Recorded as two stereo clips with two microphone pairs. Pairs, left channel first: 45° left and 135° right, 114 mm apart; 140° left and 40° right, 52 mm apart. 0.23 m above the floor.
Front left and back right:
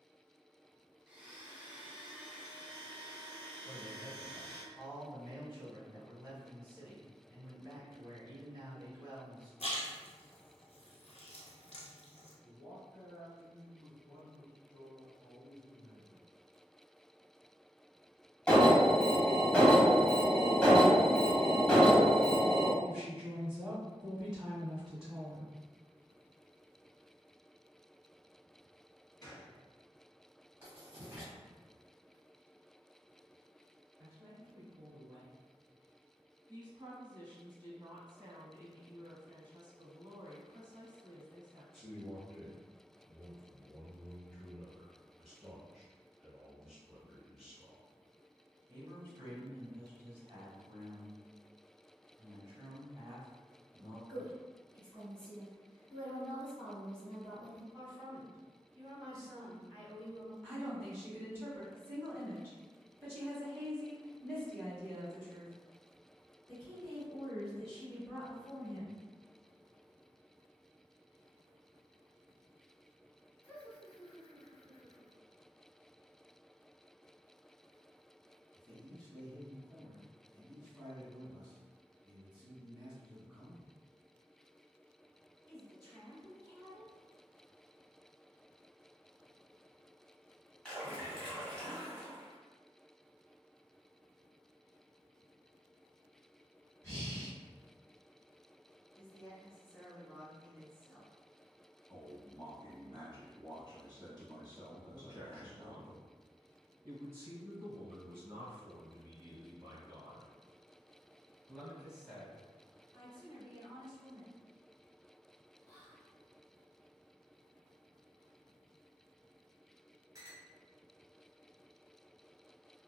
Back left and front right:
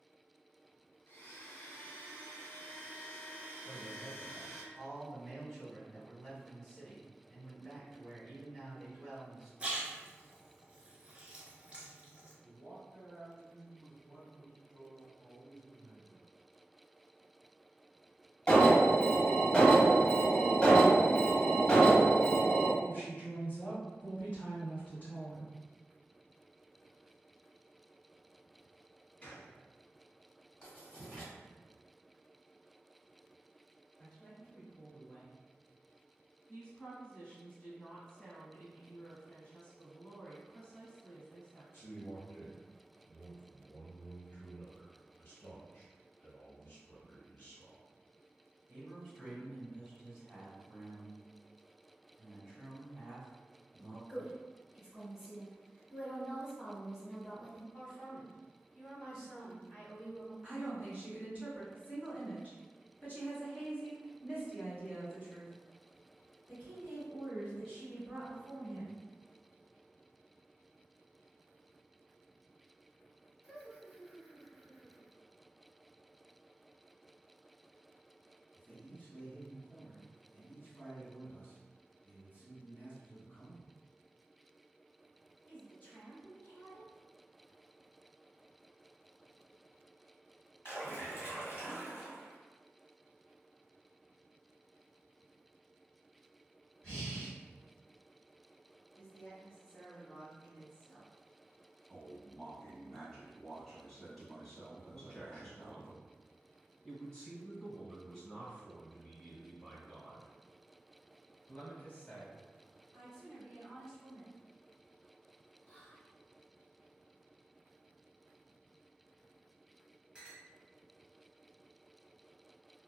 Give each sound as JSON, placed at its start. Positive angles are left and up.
{"t": 1.1, "sound": "a blender", "azimuth_deg": 150, "distance_m": 0.7}
{"t": 3.6, "sound": "a man speaking", "azimuth_deg": 60, "distance_m": 1.4}
{"t": 9.6, "sound": "a splash", "azimuth_deg": 30, "distance_m": 0.6}
{"t": 12.4, "sound": "a man speaking", "azimuth_deg": 35, "distance_m": 1.5}
{"t": 18.5, "sound": "an alarm", "azimuth_deg": 105, "distance_m": 0.7}
{"t": 22.8, "sound": "a woman speaking", "azimuth_deg": 140, "distance_m": 1.7}
{"t": 29.2, "sound": "a gunshot", "azimuth_deg": 90, "distance_m": 1.0}
{"t": 30.6, "sound": "writing", "azimuth_deg": 175, "distance_m": 1.3}
{"t": 34.0, "sound": "a woman speaking", "azimuth_deg": -160, "distance_m": 1.2}
{"t": 36.5, "sound": "a woman speaking", "azimuth_deg": -160, "distance_m": 1.1}
{"t": 41.7, "sound": "a man speaking", "azimuth_deg": 125, "distance_m": 1.7}
{"t": 48.7, "sound": "a man speaking", "azimuth_deg": -120, "distance_m": 1.0}
{"t": 54.1, "sound": "a woman speaking", "azimuth_deg": 40, "distance_m": 1.4}
{"t": 57.7, "sound": "a woman speaking", "azimuth_deg": 45, "distance_m": 1.8}
{"t": 60.4, "sound": "a woman speaking", "azimuth_deg": -15, "distance_m": 1.7}
{"t": 66.5, "sound": "a woman speaking", "azimuth_deg": 20, "distance_m": 1.8}
{"t": 73.4, "sound": "laughter", "azimuth_deg": 20, "distance_m": 1.2}
{"t": 78.5, "sound": "a man speaking", "azimuth_deg": 125, "distance_m": 2.0}
{"t": 85.5, "sound": "a woman speaking", "azimuth_deg": 95, "distance_m": 1.2}
{"t": 90.7, "sound": "a splash", "azimuth_deg": 125, "distance_m": 1.6}
{"t": 96.8, "sound": "breathing", "azimuth_deg": 80, "distance_m": 1.6}
{"t": 99.0, "sound": "a man speaking", "azimuth_deg": 115, "distance_m": 1.7}
{"t": 101.9, "sound": "a man speaking", "azimuth_deg": 50, "distance_m": 1.2}
{"t": 104.9, "sound": "a man speaking", "azimuth_deg": -170, "distance_m": 1.2}
{"t": 111.5, "sound": "a man speaking", "azimuth_deg": 145, "distance_m": 1.1}
{"t": 112.9, "sound": "a woman speaking", "azimuth_deg": 35, "distance_m": 1.9}
{"t": 115.6, "sound": "whispering", "azimuth_deg": 95, "distance_m": 1.4}
{"t": 120.2, "sound": "a clink", "azimuth_deg": -105, "distance_m": 0.8}